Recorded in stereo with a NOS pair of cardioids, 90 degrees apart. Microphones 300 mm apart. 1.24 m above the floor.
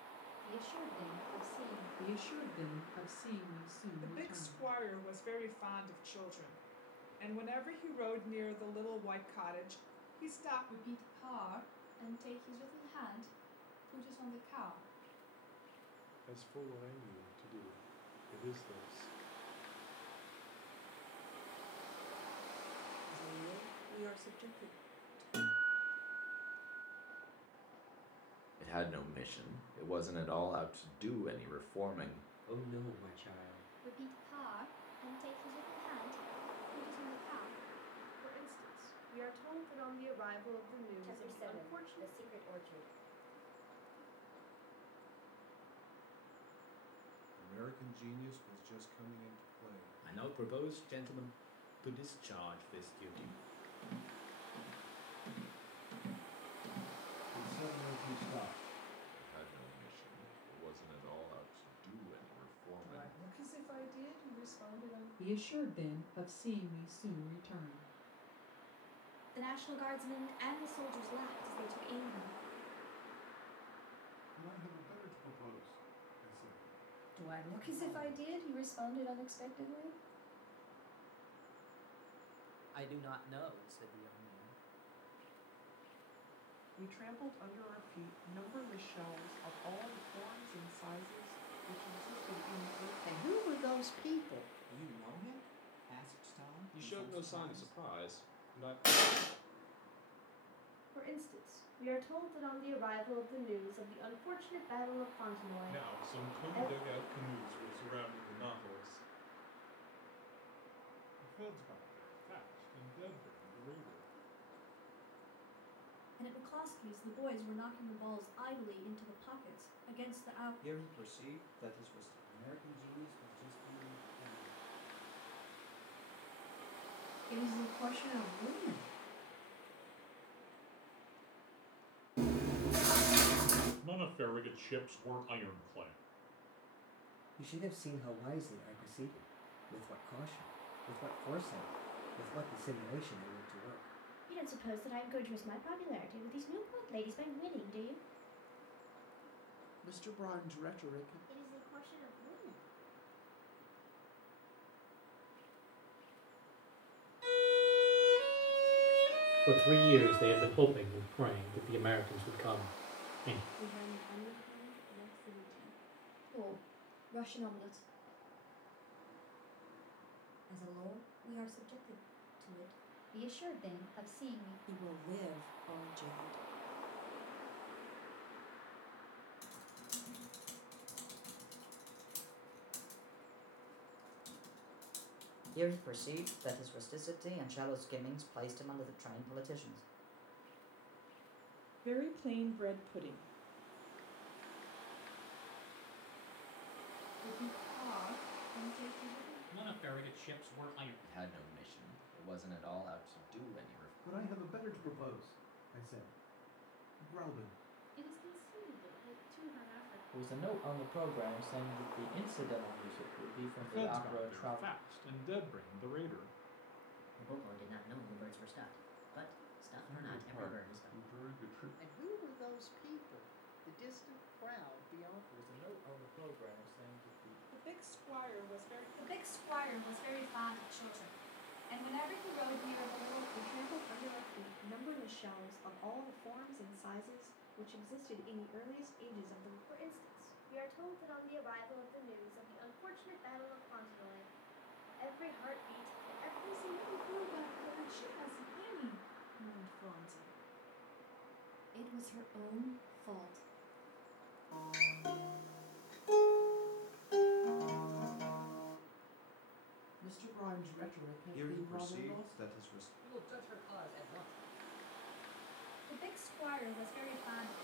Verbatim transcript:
He assured them of seeing. He assured them of seeing me soon. The big squire was very fond of children, and whenever he rode near the little white cottage, he stopped, repeat "Haar," and take his little hand, put it on the cow. As for what I mean to do, it is this. We are subjected. It had no mission. It wasn't at all out to do any reforming. Oh no, my child. Repeat "Haar" and take his little hand, put it on the cow. For instance, we are told that on the arrival of the news Chapter of the seven, unfortunate The Secret Orchard. American genius was just coming into play. I now propose, gentlemen, to discharge this duty. Suddenly stopped. It had no mission. It wasn't at all out to do any reforming. I look as if I did, he responded. On... He assured them of seeing me soon return. The National Guardsmen and the soldiers laughed as they took aim at him. I have a better to propose, I said. Do I look as if I did? He responded unexpectedly. I do not know, said the young man. We trampled under our feet numberless shells of all the forms and sizes which existed in the earth. And who were those people? Do you know him? Asked Tom. He showed no sign of surprise. Not. For instance, we are told that on the arrival of the news of the unfortunate Battle of Fontenoy... Now, some twenty dug-out canoes were surrounding the Nautilus. The Feldspar, Thatched, and Denver, the raider. And at McCloskey's, the boys were knocking the balls idly into the pockets against the out... Here he perceived that this was American genius was just being found. It is the portion of women. None of Farragut's ships were ironclad. You should have seen how wisely I proceeded, with what caution, with what foresight, with what dissimulation I went to work. You don't suppose that I am going to risk my popularity with these Newport ladies by winning, do you? Mister Brown's rhetoric. It is a portion of women. For three years they had been hoping and praying that the Americans would come. And we had an undercurrent of activity. Or Russian omelette. As a law, we are subjected to it. Be assured then of seeing me. He will live on jihad. Here he perceived that his rusticity and shallow skimmings placed him under the trained politicians. Very plain bread pudding. None of Farragut's ships were iron. It had no mission. It wasn't at all out to do any reform. But I have a better to propose, I said. Gräuben. It is conceivable that to her Africa. There was a note on the program saying that the incidental music would be from the, the opera Travel. Fast and Deadbrain, the Raider. The Boko did not know the birds were stuffed, but stuffed or not, every bird was stuffed. And who were those people? The distant crowd beyond. There was a note on the program saying that the... The big squire was very... The big squire was very fond of children. And whenever he rode near the little, we trampled under our feet numberless shells of all the forms and sizes which existed in the earliest ages of the... For instance, we are told that on the arrival of the news of the unfortunate Battle of Fontenoy, every heart beat and every single clue about her she has any, mourned Phronsie. It was her own fault. Mister Brown's rhetoric has Here been rather lost. That is res- we will judge her cause at once. The big squire was very fond of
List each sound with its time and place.
0.4 s a woman speaking: 50° right, 0.8 m; by 1.9 s 20° left, 0.8 m
2.0 s a woman speaking: 60° left, 0.7 m
4.0 s a woman speaking: 30° left, 0.6 m
10.7 s a woman speaking: 70° left, 1.1 m
16.3 s a man speaking: straight ahead, 0.6 m
23.1 s a woman speaking: 40° right, 0.7 m
25.3 s a guitar: 60° right, 0.7 m
28.6 s a man speaking: 5° left, 0.6 m
32.5 s a man speaking: 70° left, 1.0 m
33.8 s a woman speaking: 45° right, 0.7 m
38.2 s a woman speaking: 55° right, 0.6 m
41.0 s a woman speaking: 20° right, 0.9 m
47.4 s a man speaking: 60° right, 0.6 m
50.0 s a man speaking: 45° left, 0.7 m
53.1 s a rattle: 60° right, 0.6 m
57.3 s a man speaking: 65° left, 1.1 m
59.2 s a man speaking: 65° right, 0.7 m
62.8 s a woman speaking: straight ahead, 0.8 m
65.2 s a woman speaking: 25° left, 0.7 m
69.3 s a woman speaking: 35° right, 1.0 m
74.4 s a man speaking: 60° left, 1.0 m
77.2 s a woman speaking: 5° right, 0.8 m
82.7 s a man speaking: 60° right, 0.5 m
86.8 s a woman speaking: 5° right, 0.9 m
93.0 s a woman speaking: 60° left, 0.6 m
94.7 s a man speaking: 20° right, 1.0 m
96.7 s a man speaking: 25° left, 0.6 m
98.8 s a gunshot: 25° left, 0.7 m
101.0 s a woman speaking: 35° right, 0.9 m
105.7 s a man speaking: 25° right, 0.9 m
111.2 s a man speaking: 40° right, 0.9 m
116.2 s a woman speaking: 55° left, 0.9 m
120.6 s a man speaking: 20° left, 0.7 m
122.3 s a man speaking: 60° left, 0.9 m
127.3 s a woman speaking: 60° left, 1.0 m
132.2 s chewing: 35° right, 0.7 m
133.8 s a man speaking: 25° right, 0.9 m
137.4 s a man speaking: 15° right, 0.9 m
144.3 s a woman speaking: 25° left, 0.7 m
149.8 s a woman speaking: 50° left, 0.5 m
151.3 s a woman speaking: 55° right, 0.6 m
157.2 s a violin: 30° right, 0.9 m
159.5 s a man speaking: 20° right, 0.7 m
163.5 s a woman speaking: 35° left, 0.6 m
166.3 s a woman speaking: 25° left, 0.7 m
170.5 s a woman speaking: 15° right, 0.9 m
173.1 s a woman speaking: 5° right, 0.8 m
174.7 s a woman speaking: 60° right, 0.5 m
179.4 s typing on a keyboard: 65° left, 1.1 m
185.6 s a man speaking: 15° right, 0.8 m
191.8 s a woman speaking: 20° right, 0.5 m
197.2 s a woman speaking: 70° left, 1.1 m
199.5 s a man speaking: 65° left, 1.1 m
201.0 s a man speaking: straight ahead, 0.8 m
204.1 s a man speaking: 55° left, 0.6 m
208.0 s a woman speaking: 50° right, 0.9 m
210.1 s a man speaking: 15° right, 0.9 m
213.6 s a man speaking: 45° left, 0.6 m
217.2 s a man speaking: 55° left, 0.9 m
219.9 s a man speaking: 5° right, 0.8 m
221.8 s a woman speaking: 30° left, 0.5 m
225.3 s a man speaking: 35° right, 0.9 m
227.5 s a woman speaking: 20° right, 0.6 m
229.0 s a woman speaking: 65° left, 1.1 m
233.3 s a woman speaking: 25° left, 0.5 m
239.7 s a woman speaking: 65° left, 1.0 m
246.4 s a woman speaking: 65° left, 1.1 m
251.7 s a woman speaking: 25° right, 0.5 m
254.5 s a guitar: 45° left, 0.8 m
260.0 s a woman speaking: 65° left, 1.1 m
261.3 s a man speaking: 60° left, 0.6 m
263.0 s a man speaking: 30° right, 1.0 m
265.9 s a woman speaking: 30° left, 0.8 m